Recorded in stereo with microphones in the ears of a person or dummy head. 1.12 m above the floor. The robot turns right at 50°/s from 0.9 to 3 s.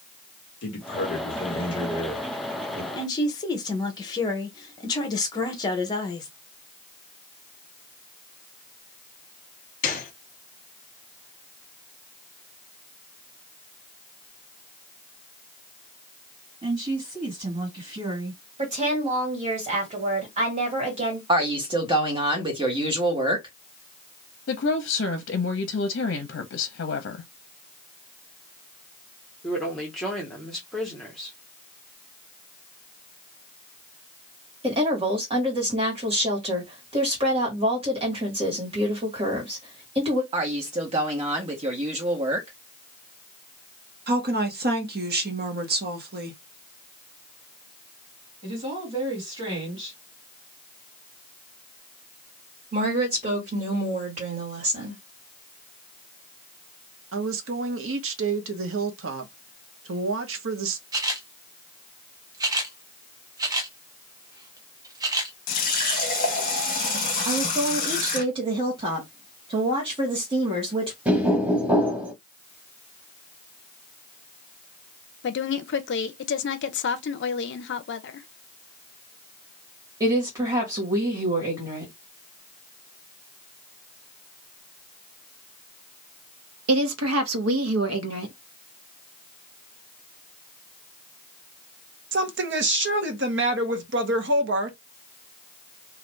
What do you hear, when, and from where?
0.6 s a man speaking: 115° left, 1.5 m; by 2.8 s 150° right, 1.5 m
2.9 s a woman speaking: 20° left (ahead or behind), 0.8 m
9.8 s a gunshot: 40° left (ahead or behind), 0.8 m
16.6 s a woman speaking: 35° right (ahead or behind), 1.9 m
18.6 s a woman speaking: 35° right (ahead or behind), 1.8 m
21.3 s a woman speaking: 25° right (ahead or behind), 1.2 m
24.5 s a woman speaking: 60° left (ahead or behind), 0.6 m
29.4 s a woman speaking: centre (ahead or behind), 1.1 m
34.6 s a woman speaking: 30° right (ahead or behind), 1.5 m
40.3 s a woman speaking: 35° right (ahead or behind), 1.2 m
44.1 s a woman speaking: 55° right (ahead or behind), 0.9 m
48.4 s a woman speaking: 35° right (ahead or behind), 1.8 m
52.7 s a woman speaking: 40° right (ahead or behind), 1.6 m
57.1 s a woman speaking: 70° right (ahead or behind), 0.8 m
60.9 s a camera shutter: 25° right (ahead or behind), 0.5 m
65.5 s a running tap: 45° left (ahead or behind), 0.8 m
67.2 s a woman speaking: 25° right (ahead or behind), 1.1 m
71.0 s knocking: 5° right (ahead or behind), 0.8 m
75.2 s a woman speaking: 55° left (ahead or behind), 0.5 m
80.0 s a woman speaking: 20° right (ahead or behind), 1.4 m
86.7 s a woman speaking: 80° right, 0.7 m
92.1 s a woman speaking: 60° right (ahead or behind), 0.8 m